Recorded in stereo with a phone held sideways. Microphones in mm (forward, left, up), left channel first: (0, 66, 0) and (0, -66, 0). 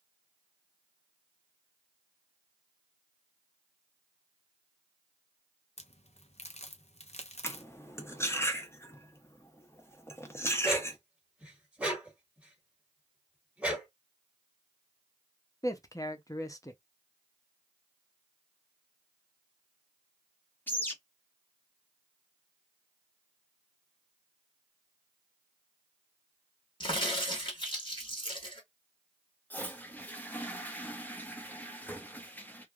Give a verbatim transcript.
Fifth characteristic.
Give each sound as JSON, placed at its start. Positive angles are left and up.
{"t": 5.8, "sound": "a crack", "side_deg": 60, "distance_m": 0.6}
{"t": 7.4, "sound": "cutlery clinking", "side_deg": 20, "distance_m": 0.6}
{"t": 10.6, "sound": "a dog barking", "side_deg": -10, "distance_m": 1.1}
{"t": 15.6, "sound": "a man speaking", "side_deg": 25, "distance_m": 0.6}
{"t": 20.7, "sound": "a bird", "side_deg": 15, "distance_m": 0.8}
{"t": 26.8, "sound": "a crack", "side_deg": 40, "distance_m": 1.2}
{"t": 29.5, "sound": "a toilet flushing", "side_deg": 15, "distance_m": 0.5}